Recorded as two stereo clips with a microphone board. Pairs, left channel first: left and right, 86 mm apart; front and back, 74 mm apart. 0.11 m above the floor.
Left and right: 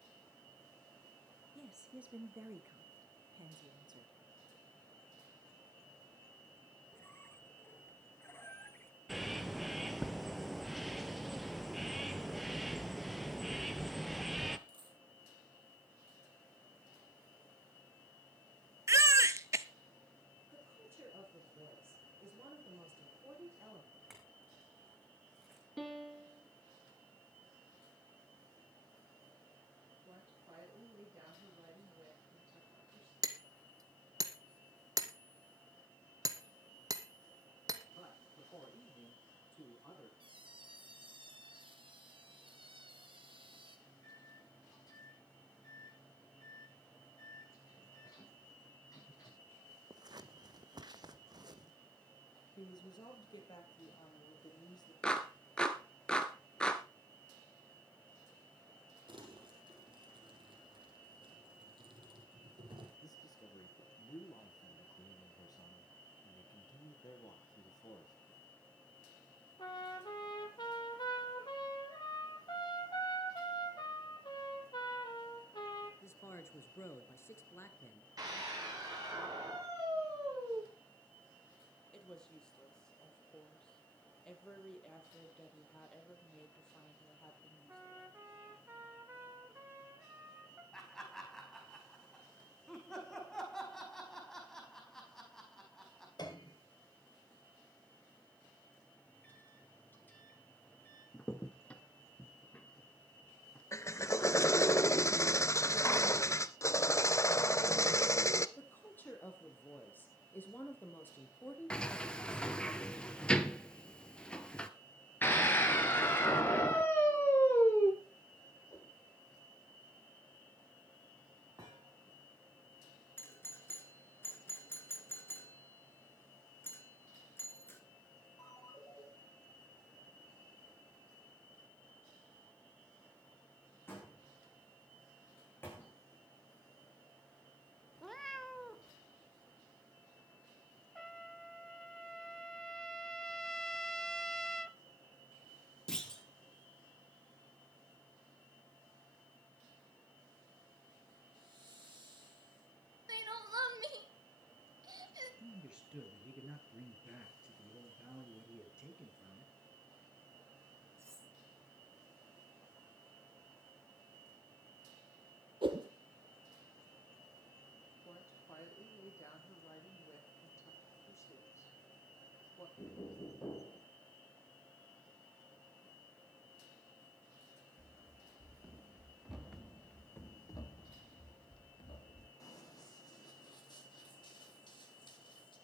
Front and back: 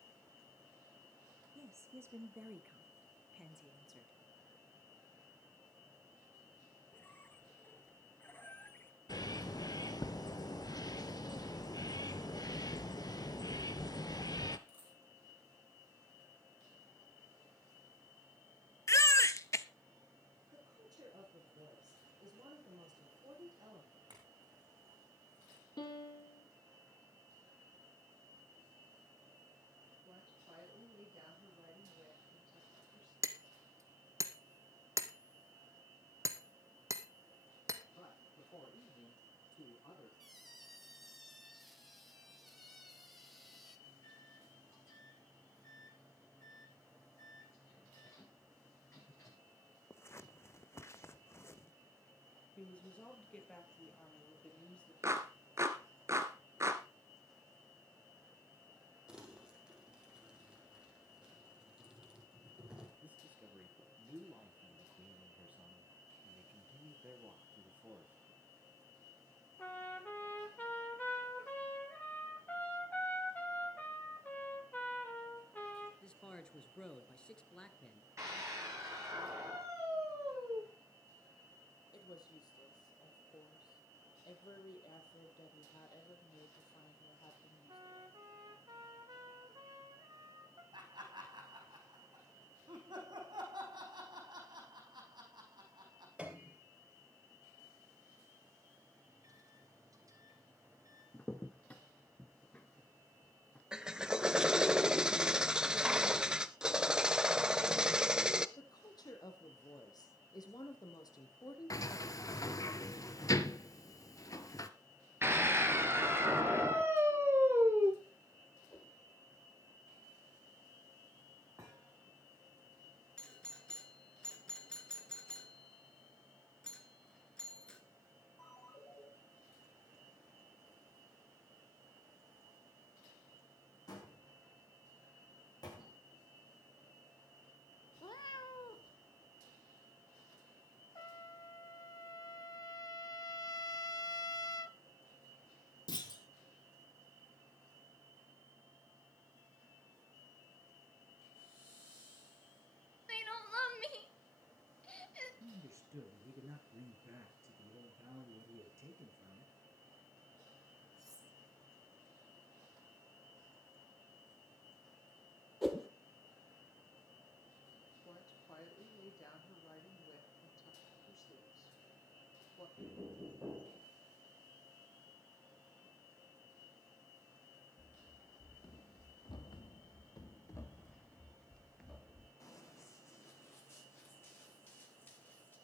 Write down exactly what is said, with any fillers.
Yes, he has been very kind, Pansy answered. He was resolved to get back to the army with the news that... This discovery put new life in the queen and her son, and they continued their walk through the forest. This barge was rowed by six black men. It was useless, of course. Every effort that he had ever made to find her had been useless. The culture of her voice is one of the most important. Understood that he could not bring back to the old valley what he had taken from it. Florence quietly laid down her riding whip and tucked up her sleeves. What?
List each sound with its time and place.
1.6 s a woman speaking: straight behind, 1.4 m; by 4.2 s 90° right, 2 m
6.9 s a squeak: 45° left, 0.9 m
9.1 s a bird: straight ahead, 0.9 m
14.7 s a dropped coin: 115° right, 7 m
18.9 s a baby crying: 40° right, 0.6 m
20.5 s a woman speaking: 150° right, 7 m
24.1 s a clink: 175° right, 5.5 m
25.8 s a piano: straight ahead, 1.6 m
30.1 s a woman speaking: 145° right, 10 m
33.2 s hammering: 135° right, 1.1 m
37.9 s a man speaking: 20° left, 7 m
40.2 s a squeak: 90° right, 1.8 m
43.9 s a microwave: 45° left, 6 m
49.9 s scissors: 55° right, 1.0 m
52.6 s a woman speaking: 70° left, 3 m
55.0 s a clap: 165° left, 1.5 m
59.1 s crumpling: 100° right, 4 m
63.0 s a man speaking: 115° left, 3 m
69.6 s a trumpet: 65° left, 2.5 m
76.0 s a man speaking: 70° left, 1.3 m
78.2 s a scream: 130° right, 7 m
81.9 s a woman speaking: 10° left, 3 m
87.7 s a trumpet: 155° right, 2.5 m
90.7 s laughter: 175° left, 5 m
96.2 s a piano: 110° left, 3 m
99.1 s a microwave: 155° left, 2.5 m
101.1 s a crack: 45° left, 1.4 m
103.7 s a drill: 110° left, 0.5 m
108.6 s a woman speaking: 25° left, 3 m
111.7 s a sliding door: 15° left, 1.0 m
115.2 s a scream: 140° left, 1.7 m
118.7 s a whoosh: 40° left, 4 m
121.6 s a thud: 135° right, 6 m
123.2 s a doorbell: 65° left, 2.0 m
128.4 s a ringtone: 40° left, 5 m
133.9 s a door slam: 25° left, 5 m
137.9 s a cat meowing: 5° left, 1.2 m
140.9 s a trumpet: 10° left, 0.6 m
145.9 s a clunk: 10° left, 1.7 m
151.3 s a hiss: 115° right, 7.5 m
153.1 s crying: 70° right, 1.1 m
155.4 s a man speaking: 165° right, 2.0 m
161.0 s cutlery clinking: 150° right, 3 m
165.6 s a whoosh: 90° right, 1.5 m
168.1 s a woman speaking: 35° left, 4 m
172.8 s knocking: 120° left, 1.3 m
177.8 s running footsteps: 30° right, 1.6 m; by 182.3 s 95° left, 1.3 m
182.4 s running footsteps: 40° left, 3.5 m; by 185.6 s 65° left, 7 m